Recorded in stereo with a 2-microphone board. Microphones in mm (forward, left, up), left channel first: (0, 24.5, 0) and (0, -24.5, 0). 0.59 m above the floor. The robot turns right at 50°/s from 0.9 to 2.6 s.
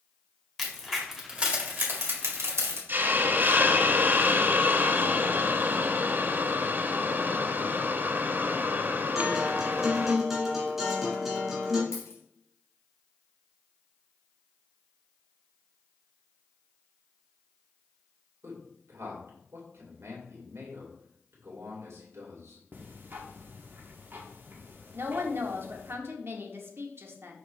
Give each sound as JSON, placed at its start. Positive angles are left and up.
{"t": 0.6, "sound": "a crack", "side_deg": 5, "distance_m": 2.0}
{"t": 2.9, "sound": "a hiss", "side_deg": -45, "distance_m": 0.6}
{"t": 9.2, "sound": "a guitar", "side_deg": -5, "distance_m": 1.9}
{"t": 11.9, "sound": "a dropped coin", "side_deg": 70, "distance_m": 3.0}
{"t": 18.4, "sound": "a man speaking", "side_deg": -65, "distance_m": 2.5}
{"t": 22.7, "sound": "ticking", "side_deg": -40, "distance_m": 1.5}
{"t": 24.9, "sound": "a woman speaking", "side_deg": -50, "distance_m": 1.2}